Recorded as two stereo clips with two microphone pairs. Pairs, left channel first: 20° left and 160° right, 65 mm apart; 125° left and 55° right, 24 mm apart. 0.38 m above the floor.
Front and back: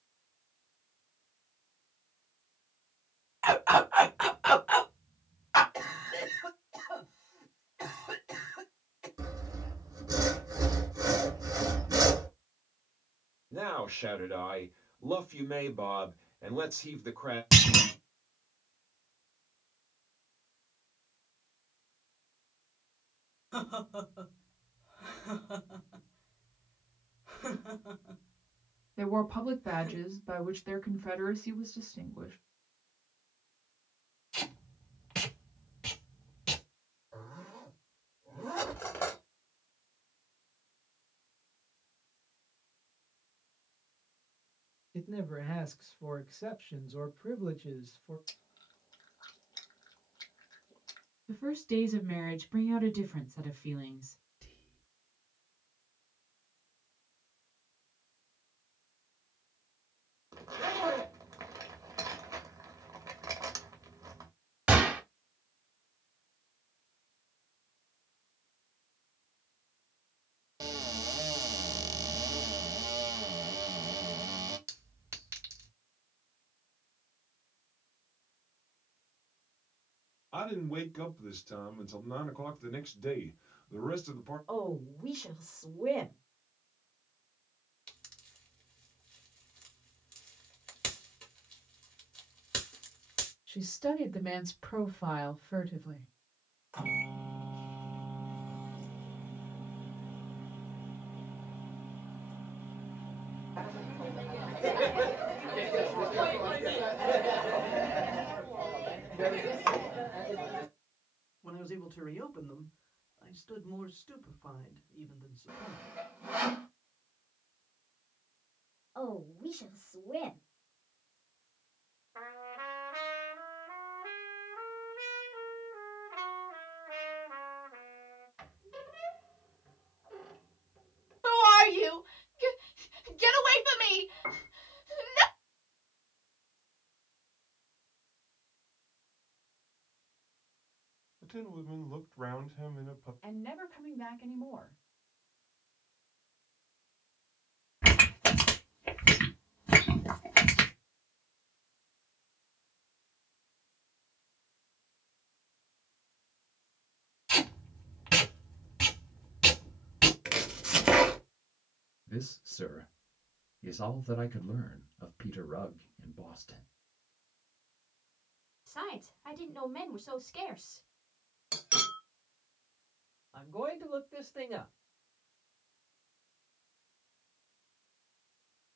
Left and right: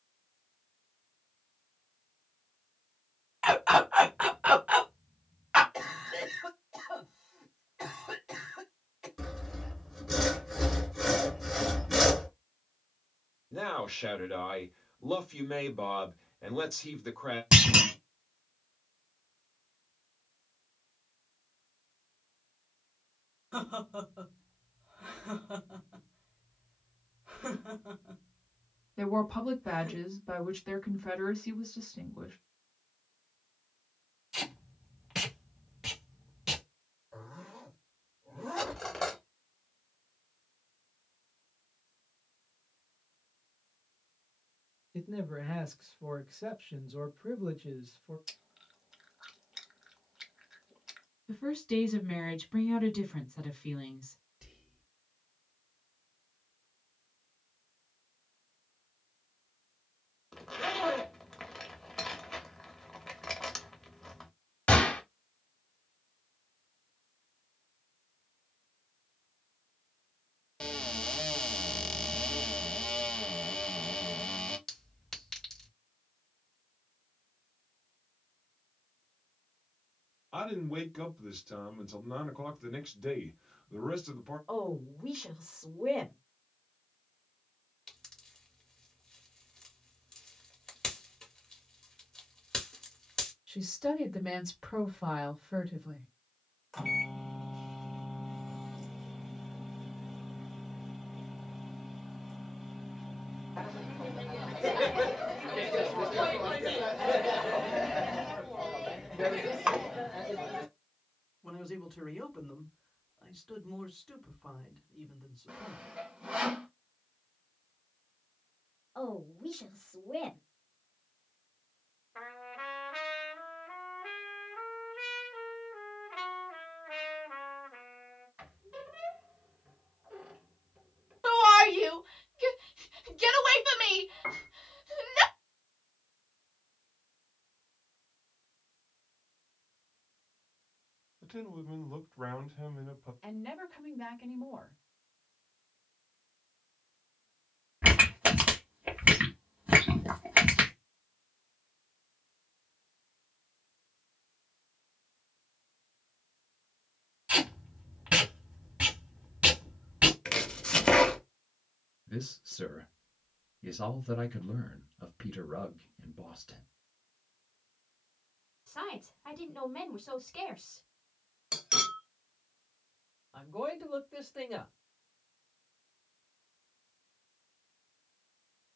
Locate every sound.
3.4 s a dog barking: 115° right, 0.8 m; by 5.6 s straight ahead, 0.8 m
5.7 s a cough: 90° right, 1.6 m
9.2 s sawing: 145° right, 1.0 m
13.5 s a man speaking: 145° right, 1.1 m
17.5 s a clunk: 70° right, 1.1 m
23.5 s laughter: 70° right, 1.4 m
29.0 s a woman speaking: 160° left, 1.4 m
34.3 s tape being pulled: 45° right, 1.2 m
37.1 s a zipper: 95° right, 1.7 m
38.6 s cutlery clinking: 55° left, 0.8 m
44.9 s a man speaking: 55° right, 0.8 m
48.3 s chewing: 20° left, 0.8 m
51.3 s a woman speaking: straight behind, 1.3 m
54.4 s whispering: 40° right, 1.4 m
60.3 s a zipper: 160° right, 0.6 m
64.7 s a gunshot: 130° left, 0.8 m
70.6 s a cupboard door: 175° left, 0.5 m
74.7 s a clink: 170° right, 1.1 m
80.3 s a man speaking: 50° right, 1.4 m
84.5 s a woman speaking: 85° right, 1.4 m
87.9 s a pop: 80° left, 1.0 m
93.5 s a woman speaking: 50° right, 1.1 m
96.7 s a microwave: 130° right, 0.9 m
103.6 s laughter: 130° right, 1.1 m
109.7 s a splash: 50° right, 1.2 m
111.4 s a man speaking: 45° left, 1.3 m
115.5 s sawing: 95° right, 0.9 m
119.0 s a woman speaking: 160° left, 1.4 m
122.2 s a trumpet: 155° right, 1.0 m
128.4 s a squeak: 80° right, 1.4 m
131.2 s a shout: 15° right, 1.6 m
134.2 s a piano: 145° right, 0.7 m
141.2 s a man speaking: 80° right, 1.3 m
143.2 s a woman speaking: straight ahead, 1.2 m
147.8 s a pop: 50° right, 0.8 m
157.3 s tape being pulled: 60° right, 1.4 m
160.2 s chopping: 130° left, 0.6 m
162.1 s a man speaking: straight ahead, 1.7 m
168.7 s a woman speaking: 110° left, 1.3 m
171.5 s cutlery clinking: 95° right, 0.7 m
173.3 s a woman speaking: 135° right, 1.4 m